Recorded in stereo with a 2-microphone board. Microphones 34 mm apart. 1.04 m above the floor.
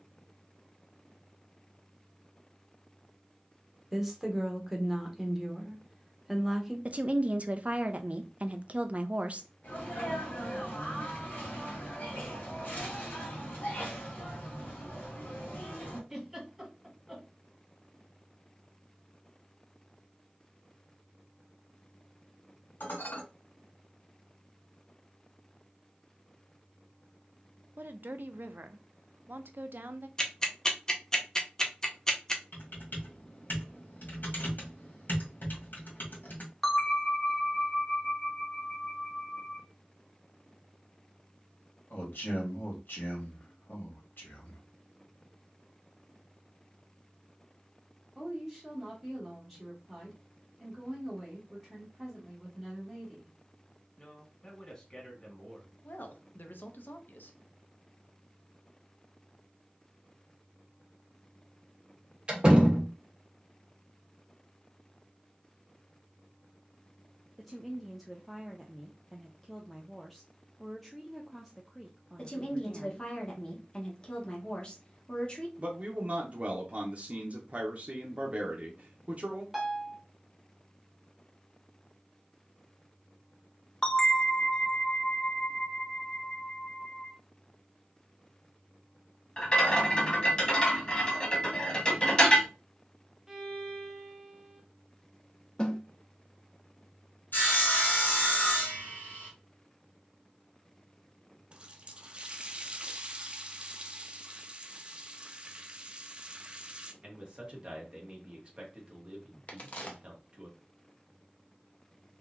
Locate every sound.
3.9 s a woman speaking: 10° right (ahead or behind), 0.9 m
6.8 s a woman speaking: 40° right (ahead or behind), 0.5 m
9.6 s a sneeze: 75° left (ahead or behind), 2.0 m
16.1 s a giggle: 10° right (ahead or behind), 2.5 m
22.8 s dishes clattering: 80° left, 1.9 m
27.8 s a woman speaking: 75° right (ahead or behind), 0.5 m
30.2 s ticking: 20° left (ahead or behind), 0.7 m
32.5 s typing on a keyboard: 70° left (ahead or behind), 1.7 m
36.6 s a bell: 10° left (ahead or behind), 0.9 m
41.9 s a man speaking: 75° left (ahead or behind), 1.9 m
48.1 s a woman speaking: 10° right (ahead or behind), 1.9 m
54.0 s a man speaking: 25° left (ahead or behind), 1.9 m
55.8 s a woman speaking: 65° left (ahead or behind), 0.8 m
62.3 s a door slam: 30° right (ahead or behind), 1.7 m
67.4 s a woman speaking: centre (ahead or behind), 0.5 m
72.2 s a woman speaking: 30° left (ahead or behind), 1.3 m
75.6 s a man speaking: 45° right (ahead or behind), 0.8 m
79.5 s a piano: 5° right (ahead or behind), 0.8 m
83.8 s a bell: 20° left (ahead or behind), 0.5 m
89.4 s a rattle: 30° left (ahead or behind), 1.2 m
93.3 s a violin: 20° right (ahead or behind), 0.7 m
95.6 s a snare drum: 25° left (ahead or behind), 0.7 m
97.3 s sawing: 70° left (ahead or behind), 2 m
101.5 s a running tap: 35° right (ahead or behind), 0.5 m
107.0 s a man speaking: 30° right (ahead or behind), 1.6 m
109.5 s a crack: 45° left (ahead or behind), 0.9 m